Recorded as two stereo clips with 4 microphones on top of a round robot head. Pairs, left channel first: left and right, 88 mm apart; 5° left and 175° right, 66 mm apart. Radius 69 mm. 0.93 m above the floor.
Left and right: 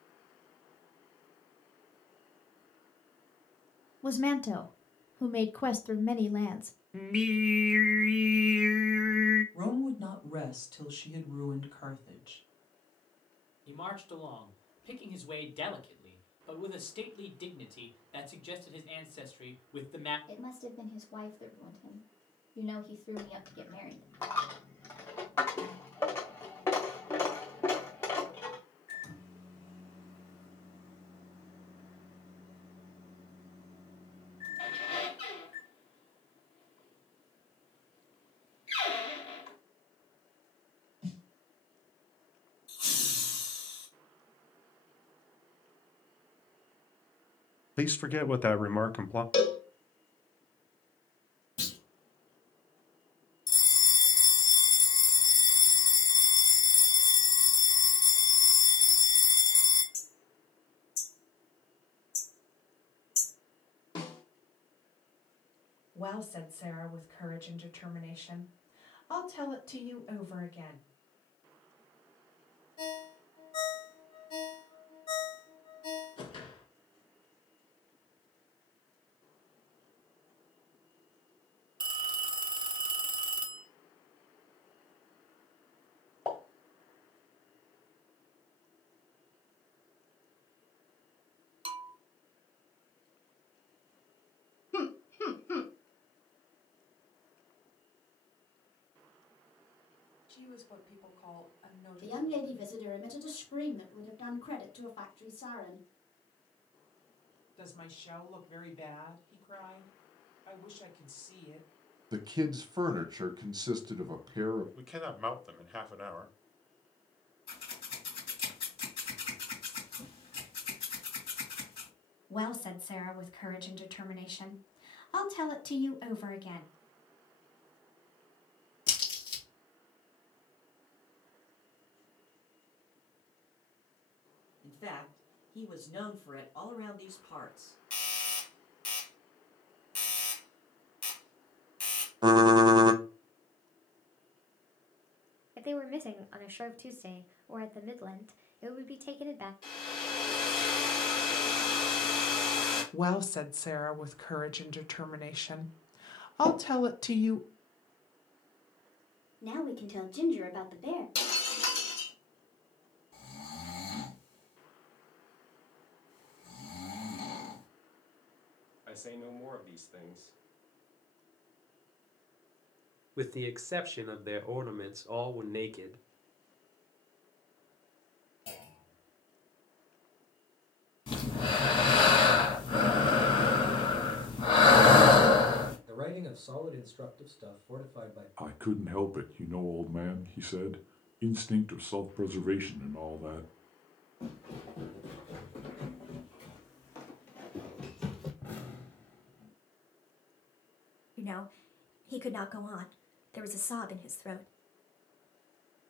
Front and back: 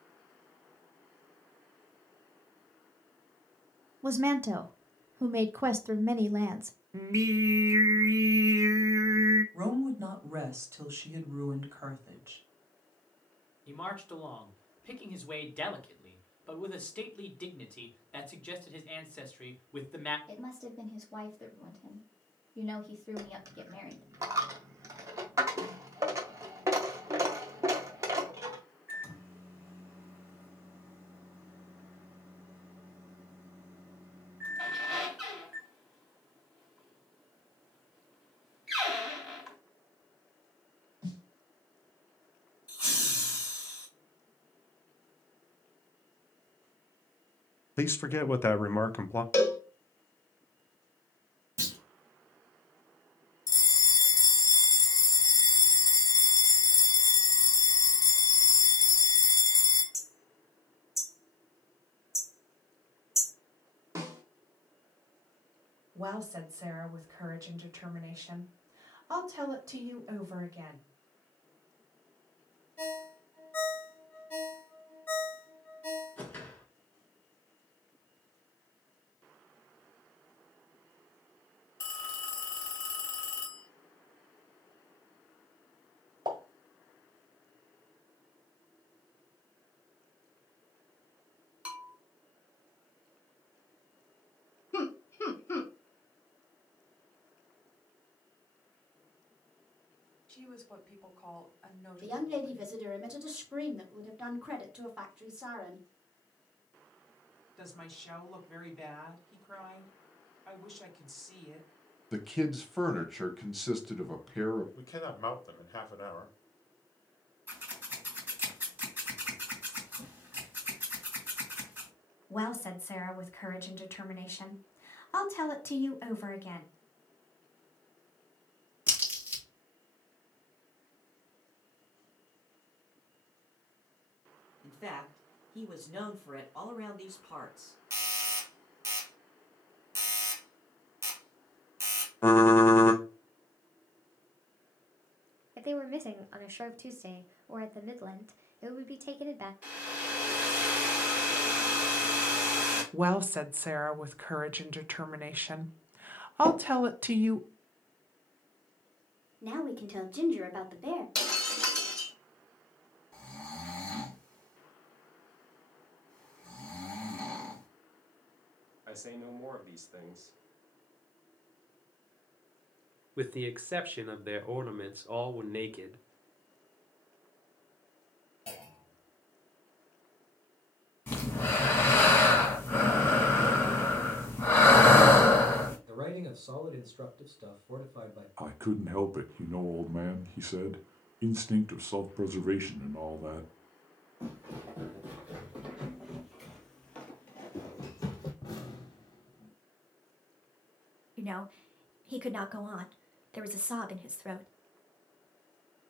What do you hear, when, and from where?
4.0 s a woman speaking: 150° left, 0.5 m
6.9 s singing: 170° right, 0.6 m
9.5 s a woman speaking: 135° left, 1.9 m
13.7 s a man speaking: 75° left, 1.8 m
20.3 s a woman speaking: 85° left, 1.5 m
23.2 s a dropped coin: 160° left, 0.6 m
28.9 s a microwave: 120° left, 2.5 m
34.6 s a squeak: 95° left, 2.5 m
41.0 s a snare drum: 120° right, 1.0 m
42.7 s laughter: 115° left, 3 m
47.8 s a man speaking: 30° left, 0.5 m
49.3 s a cowbell: 60° left, 1.5 m
51.6 s a clunk: 140° left, 1.8 m
53.5 s a bell: 50° left, 1.4 m
59.9 s hammering: 100° left, 2.5 m
64.0 s a snare drum: 140° left, 1.3 m
66.0 s a woman speaking: 140° left, 1.7 m
72.8 s a ringtone: 75° left, 2.0 m
76.2 s a whoosh: 70° left, 2.5 m
81.8 s a phone ringing: 55° right, 0.7 m
86.2 s a pop: 175° left, 1.2 m
91.7 s a bell: 100° right, 0.7 m
94.7 s laughter: 40° left, 1.2 m
100.3 s a woman speaking: 85° left, 3 m
102.0 s a woman speaking: 110° left, 2.5 m
107.6 s a woman speaking: 95° left, 2.5 m
112.1 s a man speaking: 85° right, 0.8 m
114.8 s a man speaking: 5° right, 1.2 m
117.5 s scissors: 125° left, 2.5 m
122.3 s a woman speaking: 60° left, 1.7 m
128.9 s a crack: 120° left, 2.5 m
134.6 s a man speaking: 95° left, 1.6 m
137.9 s a doorbell: 160° left, 1.8 m
142.2 s typing on a keyboard: 55° right, 0.6 m
145.6 s a woman speaking: 145° right, 0.7 m
149.6 s a hair dryer: 120° left, 2.5 m
152.9 s a woman speaking: 125° left, 0.7 m
156.4 s tapping: 95° left, 2.0 m
159.4 s a woman speaking: 120° left, 1.9 m
161.2 s breaking glass: 85° left, 2 m
163.1 s snoring: 80° left, 3 m
168.9 s a man speaking: 150° left, 1.6 m
173.2 s a man speaking: 125° right, 0.7 m
178.5 s a clunk: 85° left, 3 m
181.1 s breathing: 65° left, 1.9 m
185.9 s a man speaking: 140° right, 1.2 m
188.4 s a man speaking: 150° right, 0.6 m
194.2 s footsteps: 130° left, 2.0 m; by 198.3 s straight ahead, 1.2 m
198.4 s an explosion: 25° left, 1.2 m
201.2 s a woman speaking: 125° left, 1.0 m